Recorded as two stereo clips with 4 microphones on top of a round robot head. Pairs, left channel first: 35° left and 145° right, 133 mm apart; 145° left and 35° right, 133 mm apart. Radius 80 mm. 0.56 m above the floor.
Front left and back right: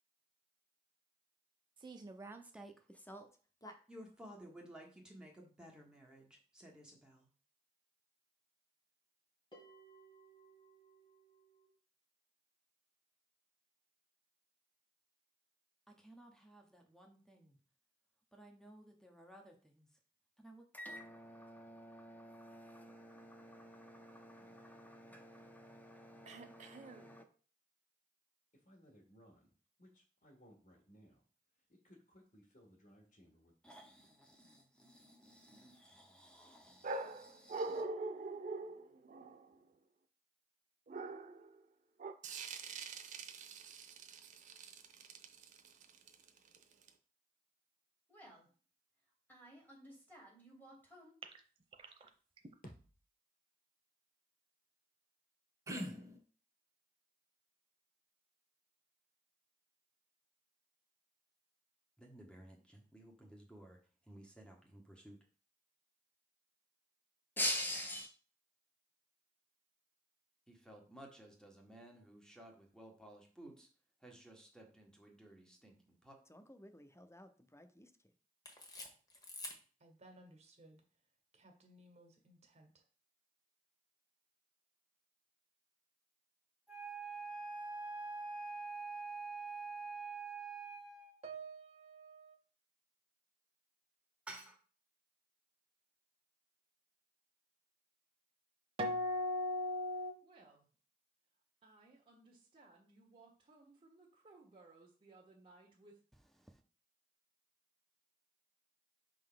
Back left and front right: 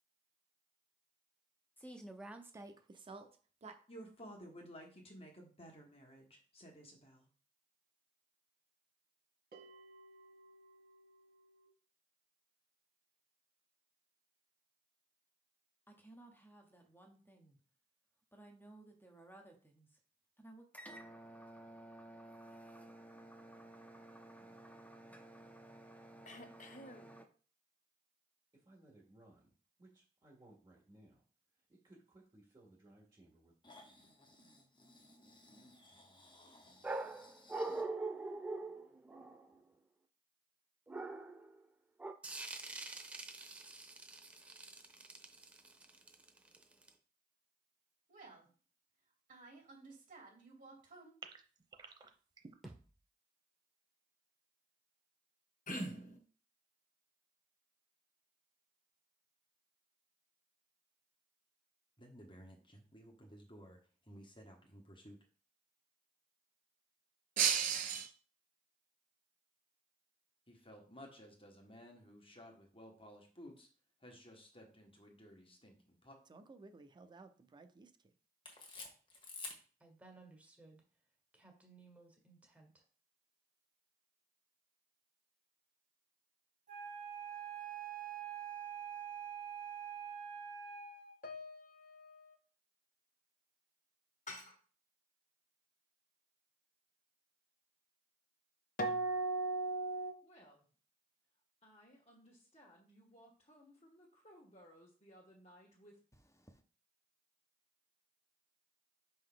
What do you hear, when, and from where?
1.8 s a woman speaking: 150° right, 0.7 m; by 3.8 s 20° right, 1.0 m
3.9 s a woman speaking: 130° left, 1.4 m
9.5 s a bell: 20° right, 2.5 m
15.9 s a woman speaking: 110° left, 1.2 m
20.7 s a microwave: 90° left, 0.9 m
26.2 s throat clearing: 175° left, 0.7 m
28.5 s a man speaking: 25° left, 1.6 m
33.6 s snoring: 115° left, 1.1 m
36.8 s a dog barking: 115° right, 0.6 m
42.2 s frying: 115° right, 0.8 m
48.1 s a woman speaking: 40° right, 3 m
51.2 s a gasp: 95° right, 0.7 m
52.6 s a thud: 55° left, 1.6 m
55.7 s throat clearing: 150° left, 1.8 m
62.0 s a man speaking: 115° left, 1.2 m
67.4 s breaking glass: 40° right, 0.7 m
70.5 s a man speaking: 120° left, 1.7 m
76.2 s a man speaking: 20° right, 0.7 m
78.5 s a camera shutter: 95° left, 1.5 m
79.8 s a woman speaking: 115° right, 1.7 m
86.7 s a flute: 60° right, 3.5 m
91.2 s a piano: 170° left, 0.6 m
94.3 s dishes clattering: 135° left, 1.4 m
98.8 s a guitar: 165° left, 0.9 m
100.2 s a woman speaking: 175° left, 1.5 m
106.1 s chewing: 120° left, 0.7 m